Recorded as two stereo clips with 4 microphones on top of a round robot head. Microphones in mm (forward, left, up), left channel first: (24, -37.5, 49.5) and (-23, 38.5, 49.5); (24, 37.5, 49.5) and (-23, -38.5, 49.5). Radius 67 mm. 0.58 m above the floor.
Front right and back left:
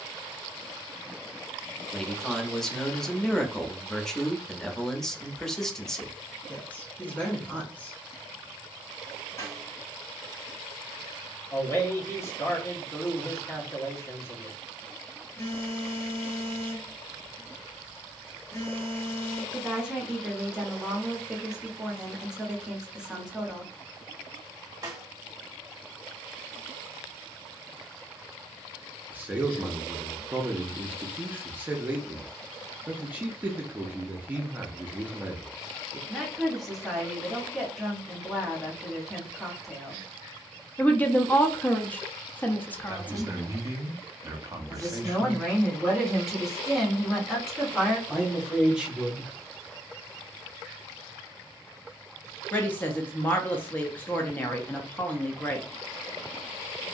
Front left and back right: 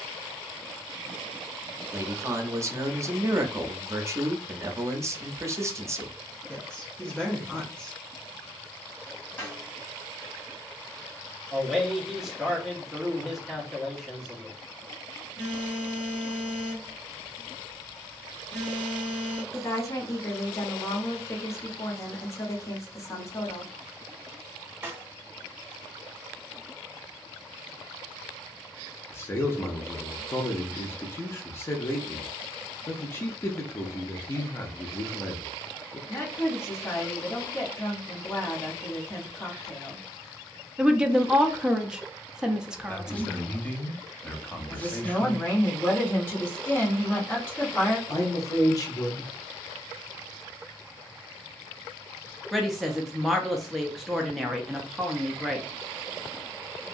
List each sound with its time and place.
1.9 s a man speaking: 140° right, 0.7 m
6.5 s a woman speaking: 15° right, 0.8 m
9.4 s a snare drum: 15° right, 1.9 m
11.5 s a man speaking: 35° right, 1.1 m
15.4 s a phone buzzing: 15° right, 2 m
19.5 s a woman speaking: 45° left, 1.2 m
24.8 s a snare drum: 175° left, 0.7 m
29.1 s a man speaking: 70° left, 0.6 m
36.1 s a woman speaking: 30° left, 1.1 m
40.8 s a woman speaking: 55° right, 0.6 m
42.9 s a man speaking: 120° left, 0.8 m
44.7 s a woman speaking: 35° left, 1.3 m
48.1 s a man speaking: 40° left, 1.0 m
52.5 s a woman speaking: 30° right, 0.6 m